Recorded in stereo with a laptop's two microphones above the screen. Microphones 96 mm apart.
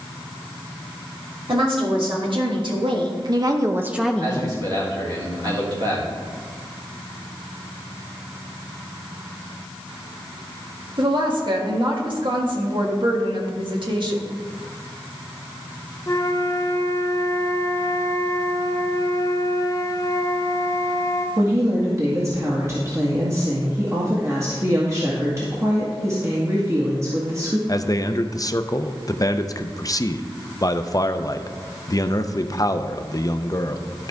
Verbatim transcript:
The master was on a journey to Wei. Mirangu was driving As him. I sped after him, I looked back. But Alaska and not Wisconsin bore the burden of the visitation. When he learned of David's power to play and sing, he often asked the young shepherd to quiet his angry feelings with the sweet. As they entered the circle, the bandits could perceive, by the firelight, the unearthly power of the young girl.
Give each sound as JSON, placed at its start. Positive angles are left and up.
{"t": 1.5, "sound": "a woman speaking", "side_deg": -65, "distance_m": 2.5}
{"t": 4.2, "sound": "a man speaking", "side_deg": -45, "distance_m": 2.5}
{"t": 11.0, "sound": "a woman speaking", "side_deg": -55, "distance_m": 1.8}
{"t": 16.1, "sound": "a flute", "side_deg": 30, "distance_m": 0.6}
{"t": 21.4, "sound": "a woman speaking", "side_deg": -30, "distance_m": 1.9}
{"t": 27.7, "sound": "a man speaking", "side_deg": 40, "distance_m": 0.6}